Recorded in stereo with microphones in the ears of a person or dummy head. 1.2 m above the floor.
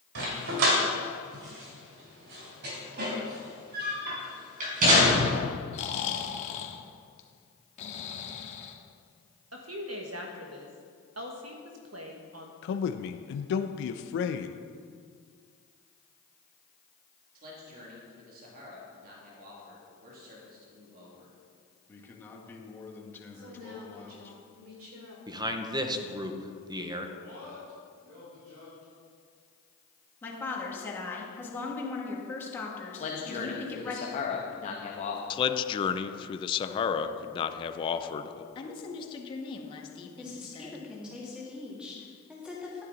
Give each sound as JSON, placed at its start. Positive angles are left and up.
{"t": 0.1, "sound": "a dog barking", "side_deg": -60, "distance_m": 1.9}
{"t": 5.7, "sound": "snoring", "side_deg": 40, "distance_m": 1.4}
{"t": 9.5, "sound": "a woman speaking", "side_deg": -80, "distance_m": 1.4}
{"t": 12.6, "sound": "a man speaking", "side_deg": 65, "distance_m": 0.6}
{"t": 17.4, "sound": "a man speaking", "side_deg": -50, "distance_m": 2.5}
{"t": 21.9, "sound": "a man speaking", "side_deg": 10, "distance_m": 1.8}
{"t": 23.3, "sound": "a woman speaking", "side_deg": -90, "distance_m": 3.0}
{"t": 25.3, "sound": "a man speaking", "side_deg": -25, "distance_m": 1.0}
{"t": 27.2, "sound": "a man speaking", "side_deg": -75, "distance_m": 4.0}
{"t": 30.2, "sound": "a woman speaking", "side_deg": 10, "distance_m": 2.5}
{"t": 32.9, "sound": "a man speaking", "side_deg": 35, "distance_m": 1.7}
{"t": 35.3, "sound": "a man speaking", "side_deg": 25, "distance_m": 0.6}
{"t": 38.5, "sound": "a woman speaking", "side_deg": 25, "distance_m": 1.7}
{"t": 40.2, "sound": "a woman speaking", "side_deg": -5, "distance_m": 2.0}